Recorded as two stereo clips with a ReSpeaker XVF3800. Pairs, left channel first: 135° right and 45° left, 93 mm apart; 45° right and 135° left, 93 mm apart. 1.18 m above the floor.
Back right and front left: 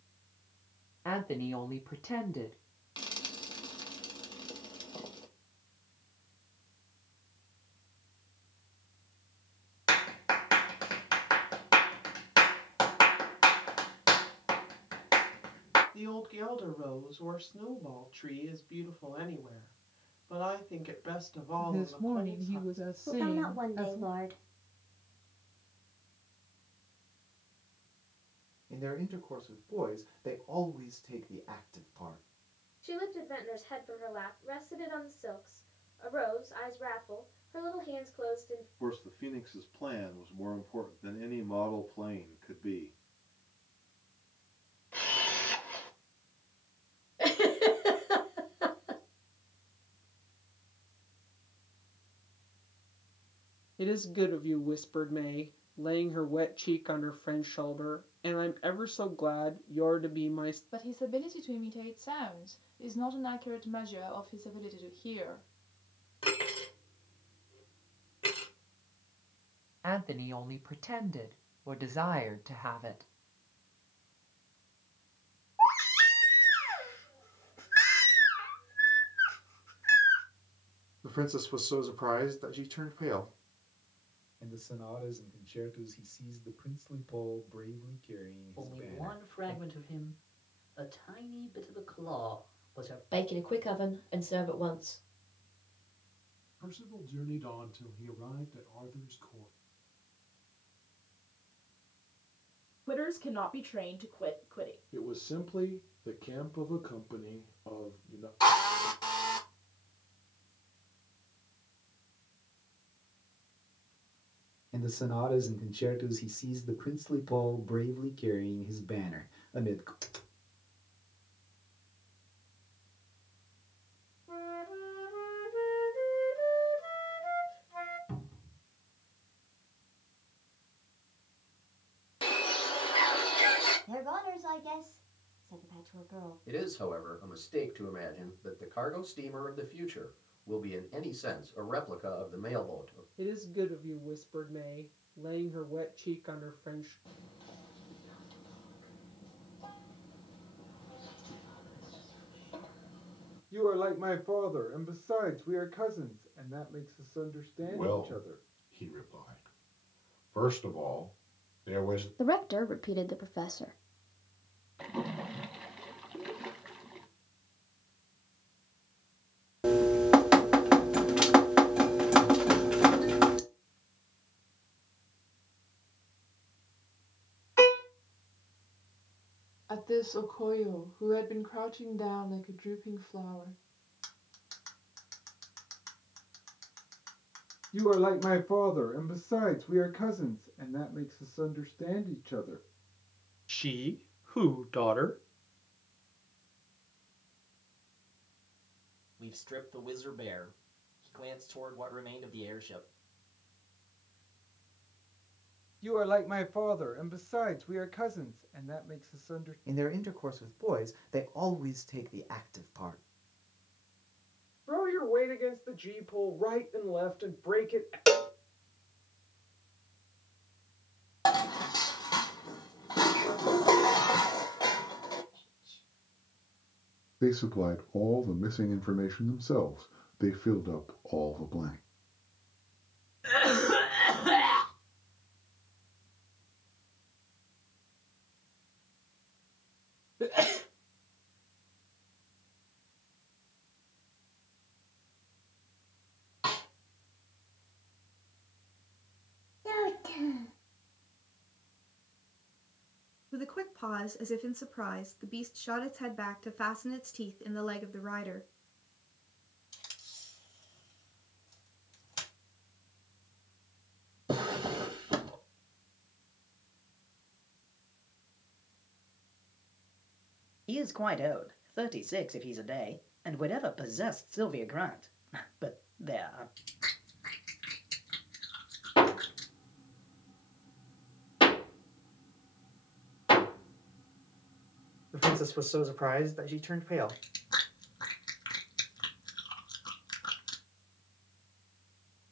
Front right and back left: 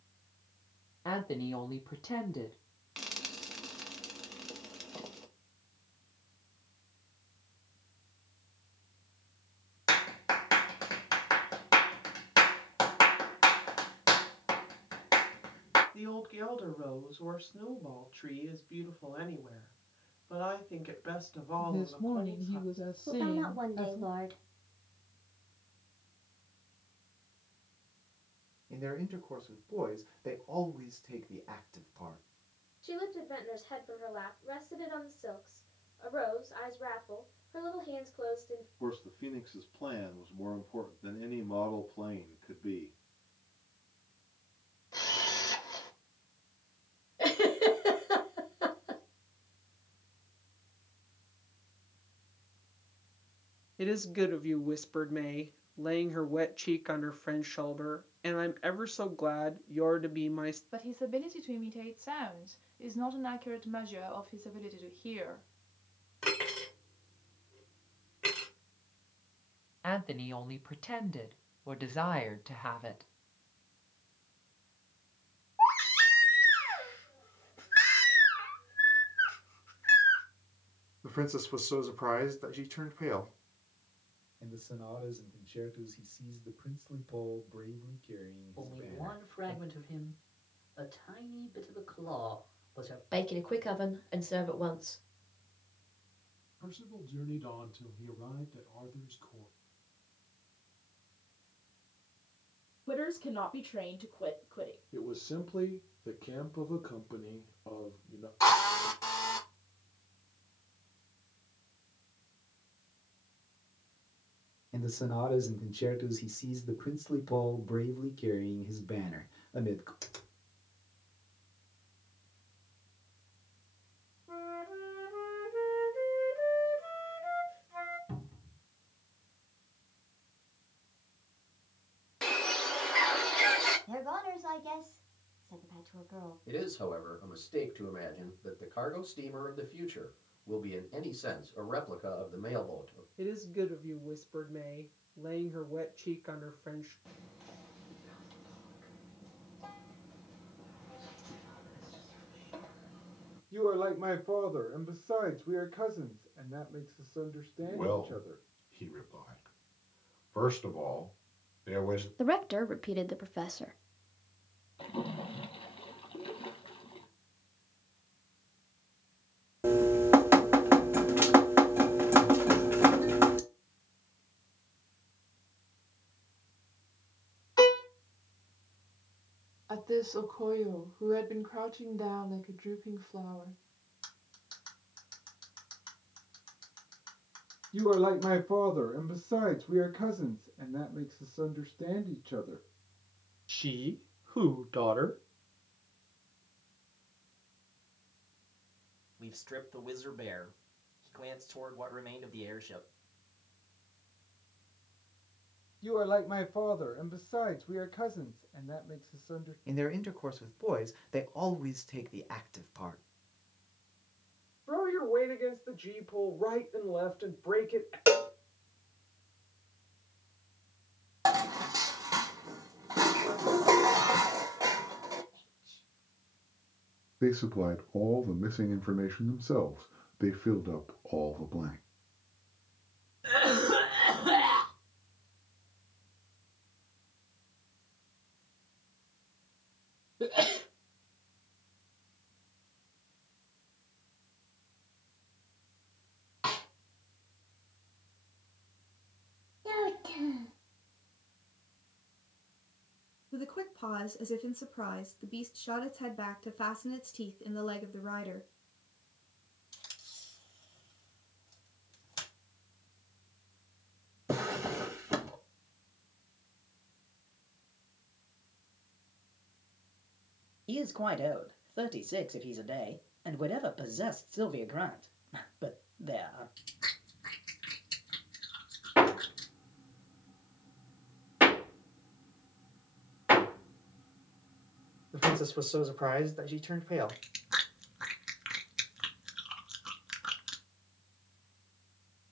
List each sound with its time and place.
1.1 s a woman speaking: 80° right, 0.6 m
3.0 s frying: 140° right, 1.1 m
9.9 s a clap: 95° right, 1.5 m
15.9 s a woman speaking: 110° right, 3 m
21.6 s a woman speaking: 35° right, 0.6 m
23.1 s a woman speaking: 105° left, 0.7 m
28.7 s a man speaking: 95° left, 0.9 m
32.8 s a woman speaking: 80° right, 1.0 m
38.8 s a man speaking: 85° right, 2.5 m
44.9 s a camera shutter: 70° right, 0.9 m
47.2 s a giggle: 90° right, 2 m
53.8 s a woman speaking: 130° right, 0.7 m
60.7 s a woman speaking: 155° right, 1.0 m
66.2 s cutlery clinking: 125° right, 1.8 m
69.8 s a woman speaking: 25° left, 0.7 m
75.6 s a baby crying: 95° right, 1.0 m
81.0 s a man speaking: 75° left, 1.2 m
84.4 s a man speaking: 140° left, 1.6 m
88.6 s a man speaking: 95° right, 2.5 m
93.1 s a woman speaking: 130° right, 1.7 m
96.6 s a man speaking: 80° right, 3 m
102.9 s a woman speaking: 70° right, 1.6 m
104.9 s a man speaking: 100° right, 0.8 m
108.4 s a drill: 100° right, 1.5 m
114.7 s a man speaking: 95° right, 1.8 m
120.0 s a finger snap: 100° right, 2 m
124.3 s a flute: 160° right, 1.4 m
128.1 s a cupboard door: 150° left, 1.8 m
132.2 s a bird: 130° right, 1.1 m
133.9 s a woman speaking: 90° left, 1.4 m
136.5 s a man speaking: 90° right, 1.9 m
143.2 s a woman speaking: 80° left, 0.7 m
147.1 s whispering: 140° right, 0.6 m
153.5 s a man speaking: 105° left, 1.1 m
157.6 s a man speaking: 120° right, 2.0 m
162.2 s a woman speaking: 135° right, 0.5 m
164.8 s a splash: 45° right, 0.7 m
169.6 s dripping: 115° left, 0.6 m
177.6 s a violin: 80° right, 0.7 m
179.7 s a woman speaking: straight behind, 1.2 m
184.0 s cutlery clinking: 80° right, 2.0 m
187.7 s a man speaking: 165° left, 1.0 m
193.5 s a woman speaking: 145° left, 0.8 m
199.2 s a man speaking: 85° left, 1.2 m
205.8 s a man speaking: 45° right, 0.7 m
209.7 s a man speaking: 55° left, 0.6 m
214.7 s a woman speaking: 100° right, 2.5 m
218.1 s a cowbell: 145° left, 0.8 m
221.2 s dishes clattering: 175° right, 0.5 m
225.3 s whispering: straight behind, 1.3 m
227.2 s a man speaking: 165° right, 0.6 m
233.2 s a cough: 145° left, 1.3 m
240.2 s a sneeze: 105° left, 0.8 m
246.4 s a snare drum: 120° right, 2.5 m
249.7 s a child speaking: 165° left, 1.2 m
253.3 s a woman speaking: 60° right, 1.3 m
259.7 s tape being pulled: 90° right, 2.5 m
264.3 s a drawer: 75° left, 0.9 m
270.7 s a man speaking: 125° left, 0.8 m
276.6 s chewing: 85° right, 2.5 m
279.0 s hammering: 155° right, 1.3 m
285.1 s a man speaking: 110° left, 1.2 m
287.1 s chewing: 145° right, 0.7 m